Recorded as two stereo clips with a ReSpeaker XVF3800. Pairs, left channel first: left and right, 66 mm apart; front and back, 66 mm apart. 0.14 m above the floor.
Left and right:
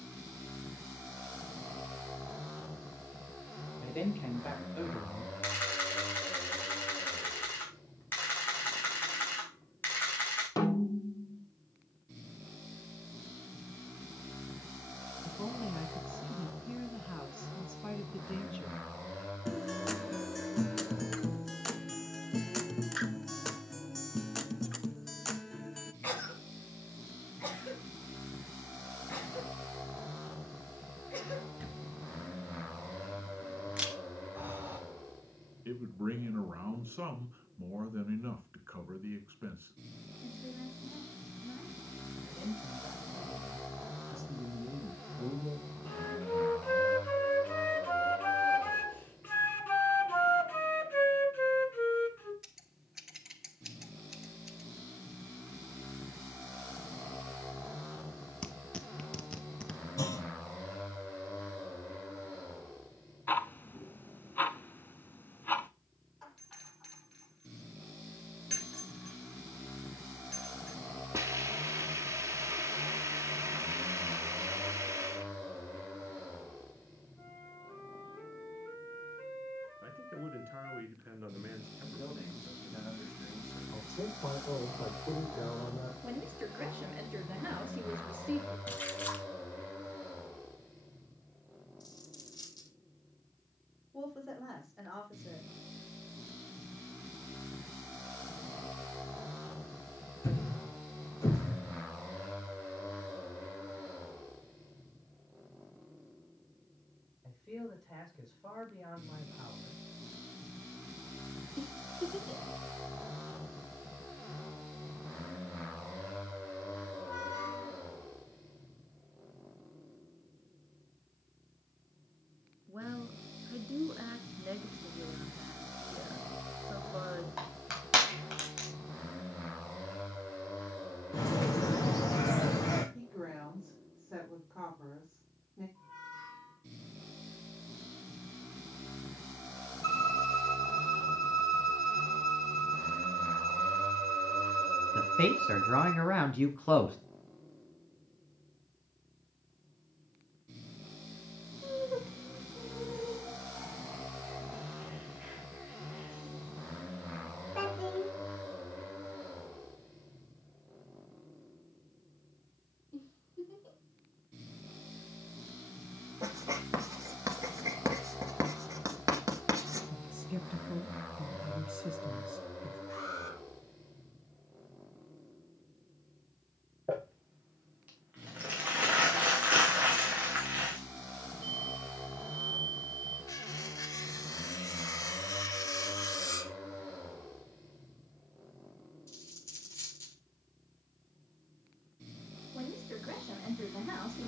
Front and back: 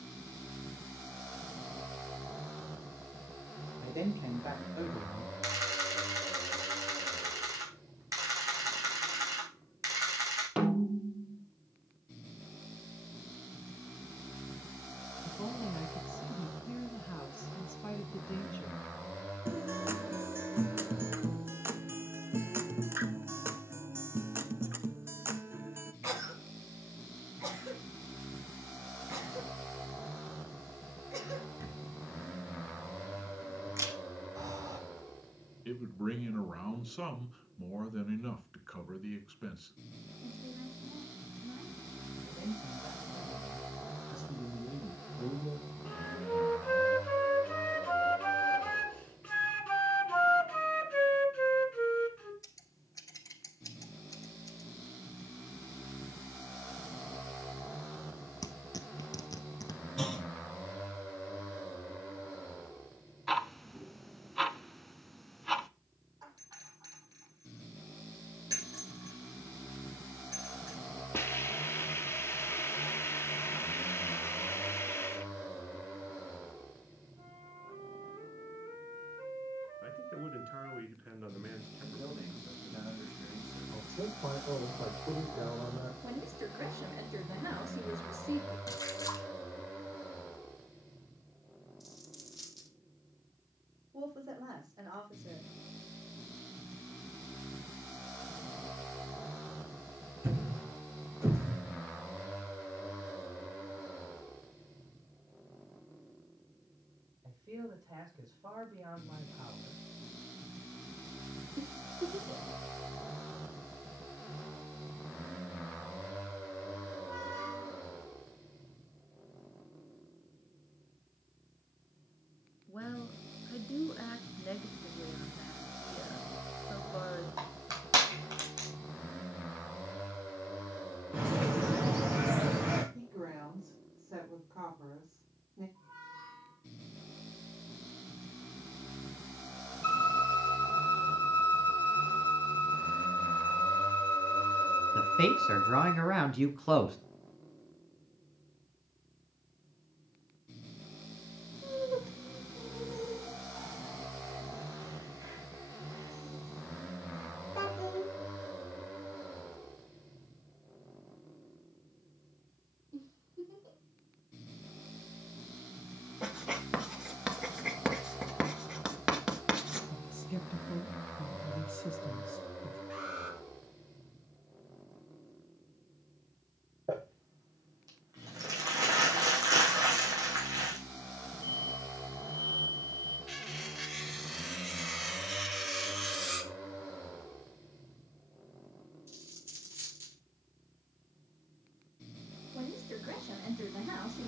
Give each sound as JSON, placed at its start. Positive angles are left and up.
{"t": 3.8, "sound": "a man speaking", "azimuth_deg": 150, "distance_m": 2.5}
{"t": 5.4, "sound": "a camera shutter", "azimuth_deg": 150, "distance_m": 4.0}
{"t": 10.6, "sound": "a snare drum", "azimuth_deg": 110, "distance_m": 3.0}
{"t": 15.2, "sound": "a woman speaking", "azimuth_deg": 30, "distance_m": 1.3}
{"t": 19.4, "sound": "a guitar", "azimuth_deg": 175, "distance_m": 0.9}
{"t": 26.0, "sound": "a cough", "azimuth_deg": 145, "distance_m": 3.5}
{"t": 31.6, "sound": "a camera shutter", "azimuth_deg": -160, "distance_m": 2.5}
{"t": 34.4, "sound": "breathing", "azimuth_deg": -150, "distance_m": 1.3}
{"t": 35.6, "sound": "a man speaking", "azimuth_deg": -85, "distance_m": 1.3}
{"t": 40.2, "sound": "a woman speaking", "azimuth_deg": 180, "distance_m": 2.5}
{"t": 42.2, "sound": "a man speaking", "azimuth_deg": 155, "distance_m": 5.0}
{"t": 44.1, "sound": "a man speaking", "azimuth_deg": -100, "distance_m": 1.5}
{"t": 45.9, "sound": "a flute", "azimuth_deg": 55, "distance_m": 1.6}
{"t": 52.4, "sound": "scissors", "azimuth_deg": -5, "distance_m": 1.1}
{"t": 58.4, "sound": "tearing paper", "azimuth_deg": 10, "distance_m": 1.0}
{"t": 60.0, "sound": "a clunk", "azimuth_deg": 85, "distance_m": 1.2}
{"t": 63.3, "sound": "ticking", "azimuth_deg": 85, "distance_m": 0.6}
{"t": 66.2, "sound": "a doorbell", "azimuth_deg": 170, "distance_m": 7.0}
{"t": 71.1, "sound": "a hiss", "azimuth_deg": -50, "distance_m": 1.2}
{"t": 77.2, "sound": "a flute", "azimuth_deg": 155, "distance_m": 5.0}
{"t": 79.8, "sound": "a man speaking", "azimuth_deg": -125, "distance_m": 1.6}
{"t": 81.8, "sound": "a man speaking", "azimuth_deg": 160, "distance_m": 7.0}
{"t": 83.7, "sound": "a man speaking", "azimuth_deg": 140, "distance_m": 6.5}
{"t": 86.0, "sound": "a woman speaking", "azimuth_deg": -150, "distance_m": 2.5}
{"t": 88.7, "sound": "a splash", "azimuth_deg": 25, "distance_m": 1.3}
{"t": 91.8, "sound": "a dropped coin", "azimuth_deg": 95, "distance_m": 2.5}
{"t": 93.9, "sound": "a woman speaking", "azimuth_deg": -175, "distance_m": 5.0}
{"t": 100.2, "sound": "a thud", "azimuth_deg": 130, "distance_m": 2.5}
{"t": 107.2, "sound": "a man speaking", "azimuth_deg": 175, "distance_m": 7.0}
{"t": 111.6, "sound": "a giggle", "azimuth_deg": 170, "distance_m": 1.2}
{"t": 117.0, "sound": "a squeak", "azimuth_deg": 140, "distance_m": 5.0}
{"t": 122.7, "sound": "a woman speaking", "azimuth_deg": -50, "distance_m": 1.4}
{"t": 127.4, "sound": "crushing", "azimuth_deg": -170, "distance_m": 5.0}
{"t": 131.1, "sound": "a bird", "azimuth_deg": 120, "distance_m": 2.5}
{"t": 132.9, "sound": "a woman speaking", "azimuth_deg": -175, "distance_m": 4.5}
{"t": 135.8, "sound": "a squeak", "azimuth_deg": 175, "distance_m": 4.5}
{"t": 139.8, "sound": "a violin", "azimuth_deg": 60, "distance_m": 1.3}
{"t": 144.9, "sound": "a man speaking", "azimuth_deg": 80, "distance_m": 1.1}
{"t": 151.6, "sound": "laughter", "azimuth_deg": -160, "distance_m": 4.0}
{"t": 157.6, "sound": "a child speaking", "azimuth_deg": 25, "distance_m": 1.5}
{"t": 162.9, "sound": "a giggle", "azimuth_deg": 145, "distance_m": 4.5}
{"t": 166.2, "sound": "writing", "azimuth_deg": -100, "distance_m": 1.8}
{"t": 169.9, "sound": "a man speaking", "azimuth_deg": -35, "distance_m": 1.1}
{"t": 172.9, "sound": "an alarm", "azimuth_deg": 115, "distance_m": 3.5}
{"t": 176.9, "sound": "crumpling", "azimuth_deg": -160, "distance_m": 2.5}
{"t": 181.4, "sound": "an explosion", "azimuth_deg": 150, "distance_m": 6.0}
{"t": 183.3, "sound": "cutlery clinking", "azimuth_deg": 90, "distance_m": 1.5}
{"t": 189.1, "sound": "a dropped coin", "azimuth_deg": 135, "distance_m": 5.5}
{"t": 192.5, "sound": "a woman speaking", "azimuth_deg": 165, "distance_m": 5.5}